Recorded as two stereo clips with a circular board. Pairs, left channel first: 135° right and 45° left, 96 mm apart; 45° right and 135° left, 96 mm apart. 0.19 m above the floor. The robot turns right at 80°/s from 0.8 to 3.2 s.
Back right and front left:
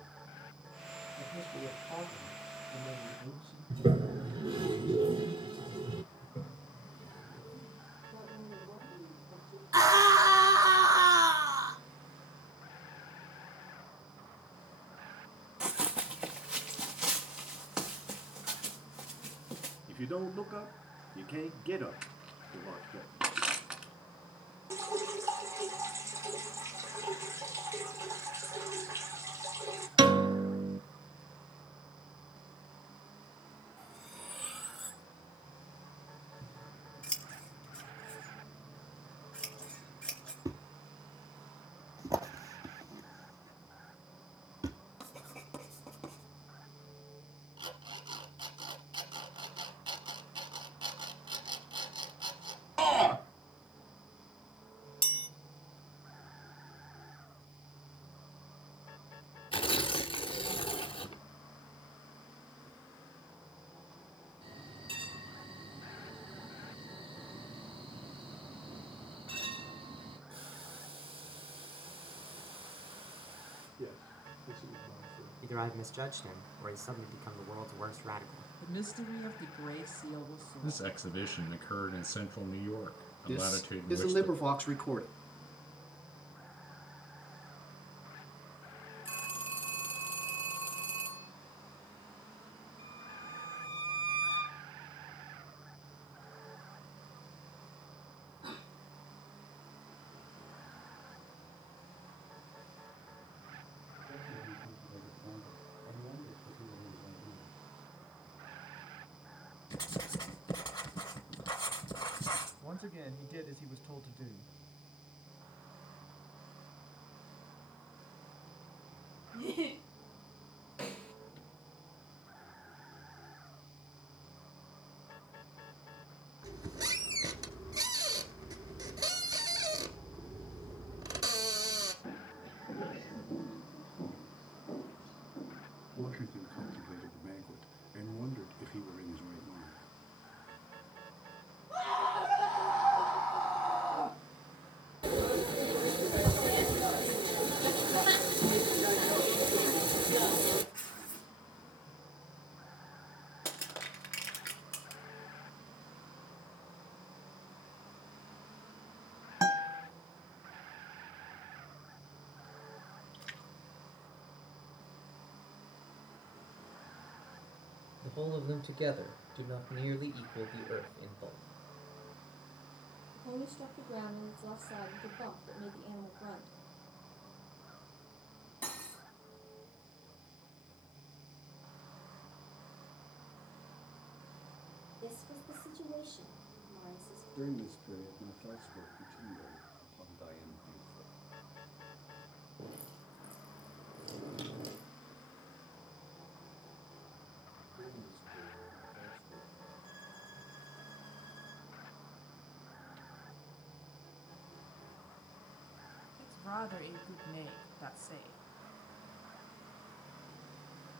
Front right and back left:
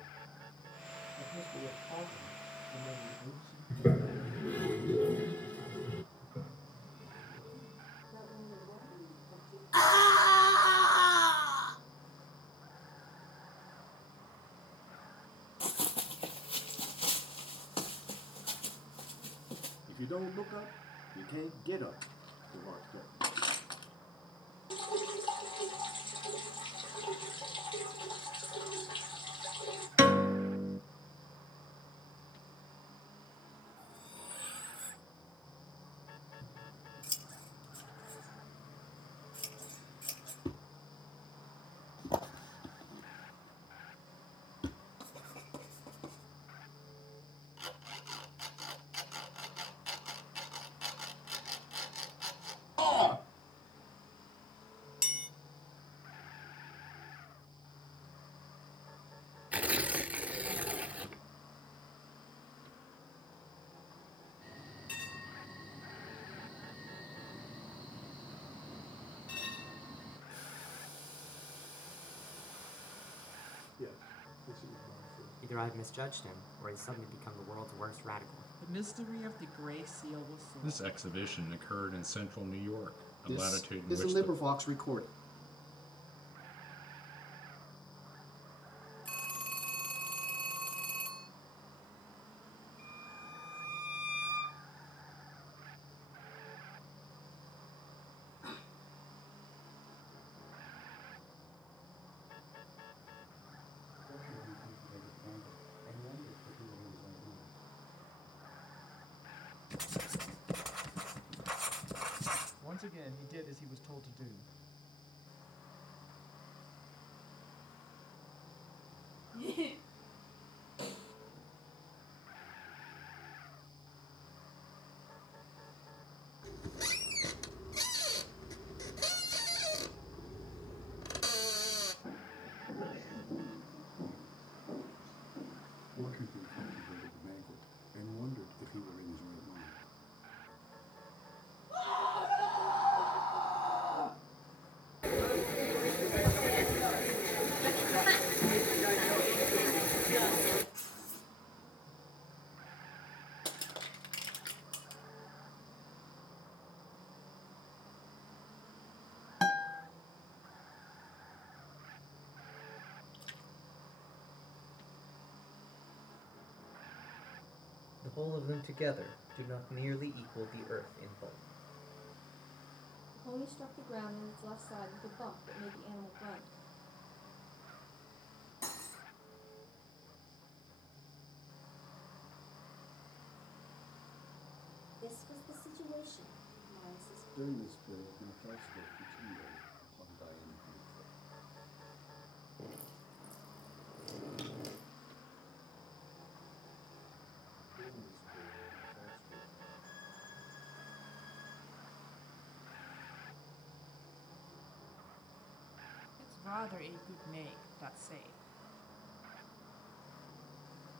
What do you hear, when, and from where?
1.2 s a man speaking: 140° right, 6.5 m; by 3.6 s 25° left, 6.5 m
3.7 s a toilet flushing: 25° left, 0.8 m
6.2 s a toilet flushing: 145° right, 1.4 m
8.1 s a woman speaking: 5° left, 6 m
9.7 s a scream: straight ahead, 1.8 m
15.6 s running footsteps: 35° right, 0.8 m
19.9 s a man speaking: 30° right, 2 m
22.0 s crushing: 35° right, 2 m
24.7 s dripping: 15° right, 1.6 m
30.0 s a piano: 75° left, 0.6 m
33.8 s cutlery clinking: 45° right, 1.4 m
36.4 s scissors: 55° right, 2.5 m
40.5 s a thud: 5° right, 1.3 m
45.0 s writing: 45° right, 3.5 m
47.6 s an alarm clock: 50° left, 1.3 m
52.8 s a shout: 45° right, 2 m
55.0 s a chime: 140° right, 0.6 m
59.5 s tearing paper: 150° right, 0.7 m
64.4 s a bell: 35° left, 2.5 m
70.3 s boiling: 30° left, 5.5 m
73.8 s a man speaking: 5° right, 7.5 m
75.4 s a man speaking: 10° left, 1.5 m
78.6 s a woman speaking: 140° right, 3 m
80.6 s a man speaking: 140° right, 2 m
83.3 s a man speaking: 70° right, 1.8 m
89.0 s a phone ringing: 120° right, 2.5 m
92.8 s a violin: 30° left, 9 m
98.4 s a cough: 20° left, 8.5 m
104.1 s a man speaking: 15° left, 9 m
109.7 s writing: 135° right, 2.5 m
112.6 s a man speaking: 70° left, 1.0 m
119.3 s a giggle: 10° right, 6 m
120.8 s a snare drum: 60° right, 1.6 m
126.4 s a squeak: straight ahead, 1.1 m
132.0 s footsteps: 95° right, 0.8 m; by 136.9 s 100° right, 3.5 m
136.0 s a man speaking: 30° right, 1.7 m
141.7 s a scream: 40° right, 4.5 m
145.0 s frying: 30° left, 1.0 m
150.7 s tearing paper: 95° right, 5 m
153.4 s crushing: 75° right, 3 m
159.4 s a guitar: 45° left, 1.8 m
163.1 s a splash: 55° right, 1.5 m
168.0 s a man speaking: 15° left, 2.5 m
173.2 s a woman speaking: 35° left, 7 m
178.6 s cutlery clinking: 80° right, 0.9 m
185.0 s a woman speaking: straight ahead, 6 m
187.3 s a man speaking: 40° right, 4 m
192.6 s dripping: 30° left, 8 m
197.8 s a man speaking: 10° left, 7 m
199.8 s a violin: 30° left, 8.5 m
206.2 s a woman speaking: 145° right, 1.7 m